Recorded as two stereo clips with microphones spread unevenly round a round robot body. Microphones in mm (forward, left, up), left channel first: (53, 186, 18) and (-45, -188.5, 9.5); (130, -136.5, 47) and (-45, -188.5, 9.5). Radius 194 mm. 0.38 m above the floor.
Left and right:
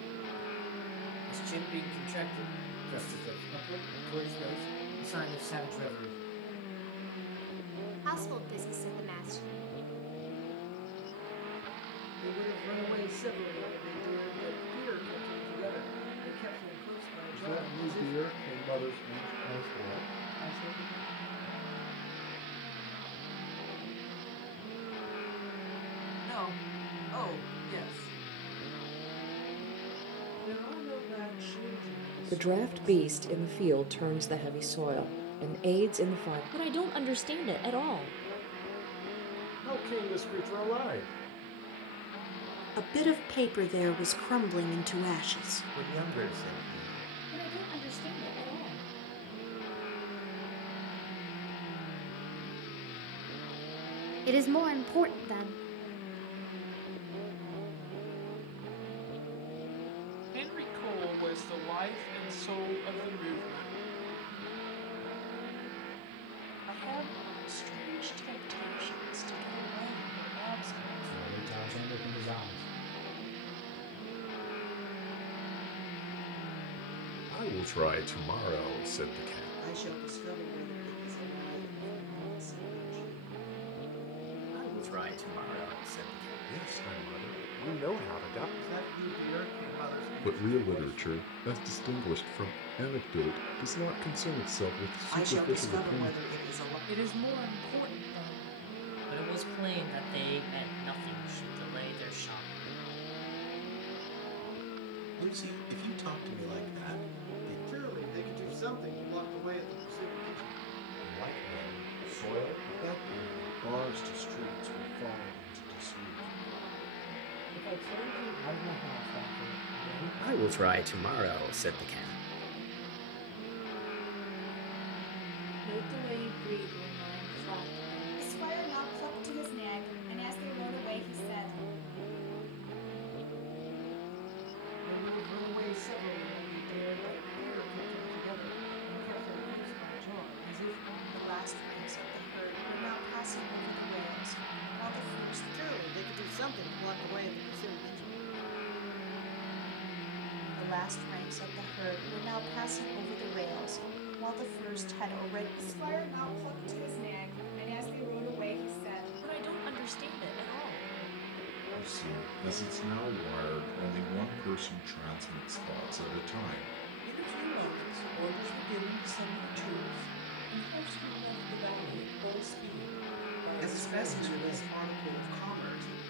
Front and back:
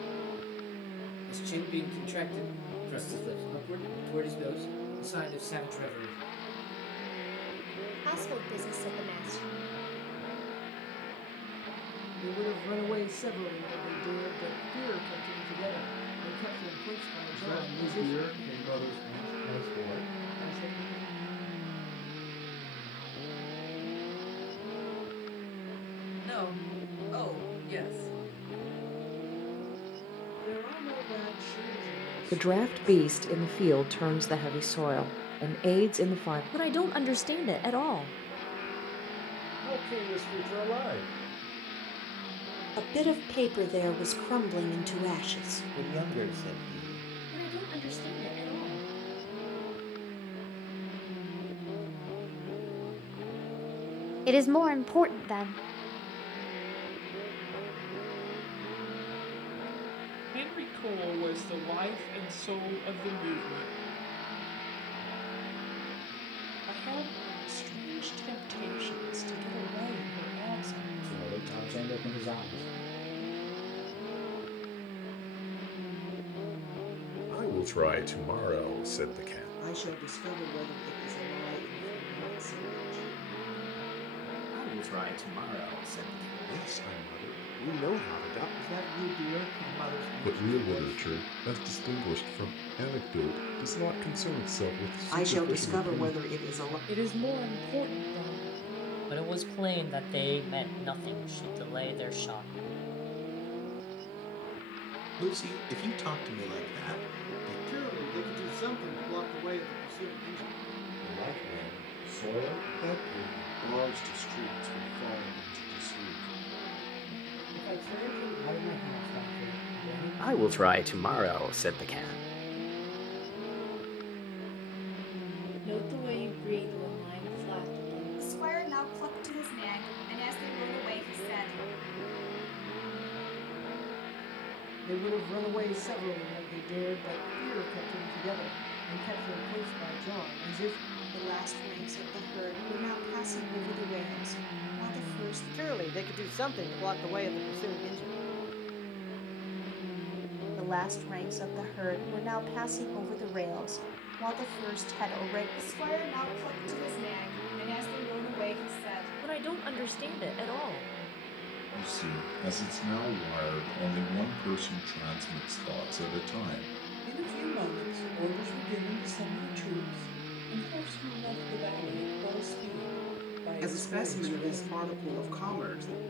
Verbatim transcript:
His chin being contracted, thrust his lips upward toward his nose, a sign of savage reverie. Household business, said the master. They would have run away separately if they dared, but fear kept them together. They kept them close by each other. Is that dear in mother's No. Oh, yes. There are no bad children. The draft beast in the field turns the heavy soil and aids in the fight. But I don't understand it at all. How came this creature alive? A bit of paper there was crumbling into ashes. When younger, said he. But I don't understand it at all. It is more important then. Henry Cole was the life and soul of the movement. I had strange temptations to get away in her absence. Slowly, Tarzan opened his eyes. I will try tomorrow, said the cat. I shall discover whether it is alive and not so much. I will try tomorrow, said the cat. Yes, my mother. We know how to duck. Is that you, dear? But real literature, as distinguished from anecdote, does not concern itself with I shall discover opinion. Whether it is alive. It is more important than. But it was plain that they meant nothing should delay their shot. Lucy, if you talk to me like that, they surely they could do something to block the way of the Pacific Ocean. The white men, soil, that bars to streets will fall into disuse. If I turn you out of my house after, I will try tomorrow, said the cat. Note the way you breathe when lying flat. The squire now clucked to his nag, and as they rode away, he said, they would have run away several had they dared, but fear kept them together and kept them close by John, as if the last ranks of the herd were now passing over the rails, while the first. Surely they could do something to block the way of the pursuing engine. The last ranks of the herd were now passing over the rails, while the first had already. The squire now clucked to his nag, and as they rode away, he said, but I don't understand it at all. You see, as it's now wired, only one person transmits thoughts at a time. In a few moments, orders were given to send the troops, and horsemen left the valley at full speed. As a specimen of this article of commerce,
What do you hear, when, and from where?
1.3 s a man speaking: 35° right, 6.5 m; by 6.2 s 5° right, 4 m
8.1 s a woman speaking: 145° right, 2 m
12.2 s a woman speaking: 50° right, 4 m
17.3 s a man speaking: straight ahead, 6.5 m
19.4 s a man speaking: 20° right, 7.5 m
26.2 s a woman speaking: 5° right, 3 m
30.4 s a woman speaking: 15° right, 6.5 m
32.3 s a woman speaking: 90° right, 0.9 m
36.5 s a woman speaking: 60° right, 0.8 m
39.6 s a man speaking: 155° left, 1.2 m
42.8 s a woman speaking: 60° left, 0.9 m
45.8 s a man speaking: 150° right, 2 m
47.3 s a woman speaking: 5° right, 8 m
54.3 s a woman speaking: 105° right, 0.8 m
60.3 s a woman speaking: 130° right, 2.5 m
66.7 s a woman speaking: 130° right, 3 m
71.0 s a man speaking: 50° right, 5 m
77.3 s a man speaking: 15° left, 1.2 m
79.6 s a woman speaking: 40° right, 6.5 m
84.5 s a man speaking: 100° right, 4 m
86.5 s a man speaking: 5° right, 1.0 m
88.6 s a man speaking: 110° right, 3 m
90.2 s a man speaking: 30° left, 1.2 m
95.1 s a woman speaking: 70° right, 4.5 m
96.9 s a woman speaking: 140° right, 2.5 m
99.1 s a man speaking: 55° right, 2.5 m
105.2 s a man speaking: 75° right, 4.5 m
107.7 s a man speaking: 45° right, 5.5 m
111.0 s a man speaking: 135° right, 3 m
112.7 s a man speaking: 30° right, 8.5 m
117.5 s a man speaking: straight ahead, 9.5 m
120.2 s a man speaking: 85° right, 1.1 m
125.6 s a woman speaking: 35° right, 8.5 m
128.2 s a woman speaking: straight ahead, 3 m
134.9 s a woman speaking: 65° right, 3 m
141.1 s a woman speaking: 115° right, 3.5 m
145.5 s a man speaking: 80° right, 1.1 m
150.6 s a woman speaking: 85° right, 3 m
155.6 s a woman speaking: 35° right, 3.5 m
159.2 s a woman speaking: 75° right, 1.3 m
161.7 s a man speaking: 45° right, 6 m
167.1 s a woman speaking: 160° right, 2.5 m
173.6 s a woman speaking: 85° right, 5 m